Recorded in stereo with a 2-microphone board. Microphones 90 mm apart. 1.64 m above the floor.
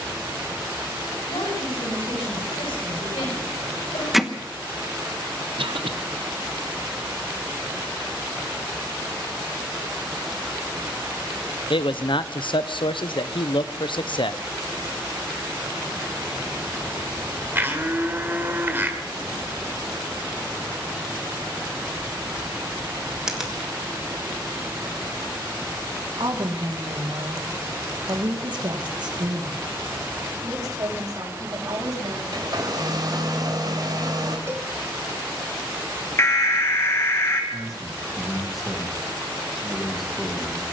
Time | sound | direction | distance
1.3 | a woman speaking | 85° left | 8 m
4.1 | hammering | 5° right (ahead or behind) | 1.1 m
5.6 | a cough | 80° right | 1.1 m
11.7 | a man speaking | 65° left (ahead or behind) | 0.7 m
17.6 | a blender | 25° right (ahead or behind) | 2 m
23.3 | a finger snap | 10° right (ahead or behind) | 1.9 m
26.2 | a woman speaking | 55° right (ahead or behind) | 2 m
30.4 | a woman speaking | 45° right (ahead or behind) | 4.5 m
32.3 | a hair dryer | 50° right (ahead or behind) | 3 m
34.5 | a cowbell | 30° right (ahead or behind) | 1.4 m
36.2 | an alarm | 30° left (ahead or behind) | 2 m
37.5 | a man speaking | centre (ahead or behind) | 2.5 m